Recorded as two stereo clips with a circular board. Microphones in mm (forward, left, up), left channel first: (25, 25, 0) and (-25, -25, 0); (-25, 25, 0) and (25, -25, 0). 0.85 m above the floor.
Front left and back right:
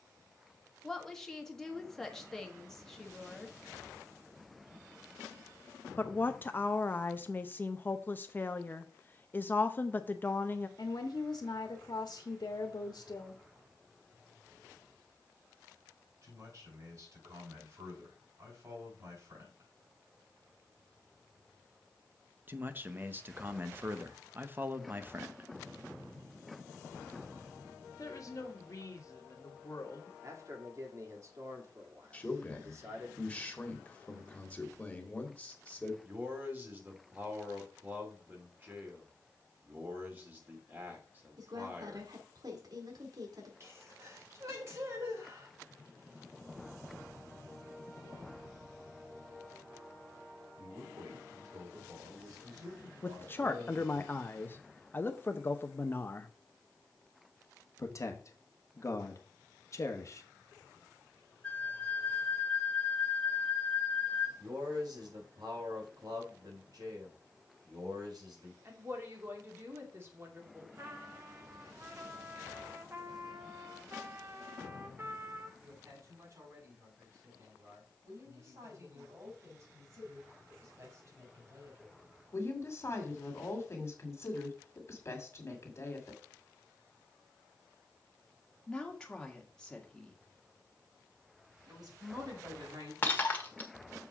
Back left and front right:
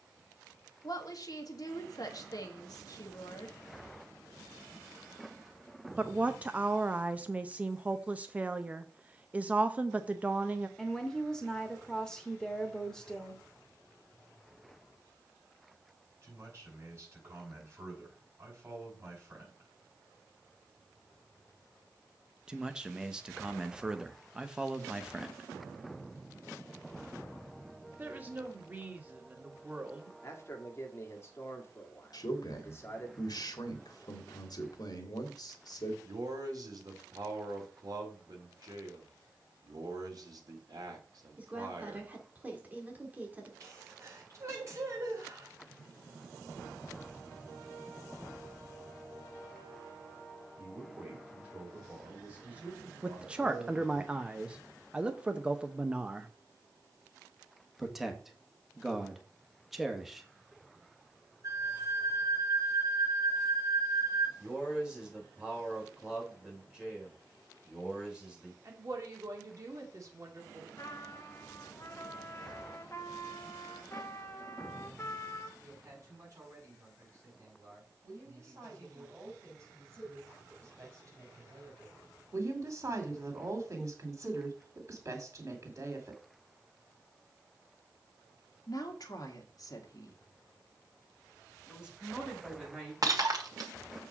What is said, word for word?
What was she to do with such things? She roared. But what to our eyes may seem hopeless failure is often but the dawning of. And when he was nigh the cross, he there abode still. Too much amazed to comment further, I followed my friend. Too much amazed to comment further, I followed my friend. There is no reason in the world. After McGivney had stormed for a while, Chopin decided to shrink from concert playing. Once said, "Yours is the power of club and jail. Yours is the axe and fire." His grandfather had placed a little gate at the. With the chart under my eyes, I looked for the Gulf of Manaar. Protect, guard, cherish. Yours is the power of club and jail. Yours is the... And what are you going to do with this wonderful... You have had too much already, Norfolk Vanguard. William decided that all things considered, it was best to make a day of it. William decided that all things considered, it was best to make a day of it. "Now try it," said he. I was promoted by the night.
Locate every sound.
0.8 s a woman speaking: 130° left, 1.4 m
6.0 s a woman speaking: 10° left, 0.6 m
10.8 s a woman speaking: 45° left, 1.4 m
16.2 s a man speaking: 100° right, 5.5 m
22.5 s a man speaking: 115° right, 0.7 m
28.0 s a woman speaking: 15° left, 1.8 m
30.2 s a man speaking: 175° right, 2 m
32.1 s a man speaking: 115° left, 1.8 m
36.0 s a man speaking: 75° right, 2.5 m
41.4 s a woman speaking: 115° right, 1.8 m
43.6 s a sneeze: 95° right, 4 m
50.6 s a man speaking: 110° right, 4 m
53.0 s a man speaking: 20° left, 0.7 m
57.8 s a man speaking: 40° left, 1.2 m
61.4 s a flute: 30° right, 1.6 m
64.4 s a man speaking: 125° right, 4 m
68.7 s a woman speaking: 85° right, 2.5 m
70.8 s a trumpet: 175° left, 1.1 m
75.6 s a man speaking: 95° right, 5.5 m
78.0 s a woman speaking: 90° right, 5.5 m
82.3 s a woman speaking: 5° right, 2.5 m
88.7 s a woman speaking: 125° left, 1.7 m
91.7 s a woman speaking: 120° right, 5 m
93.0 s breaking glass: 15° right, 1.6 m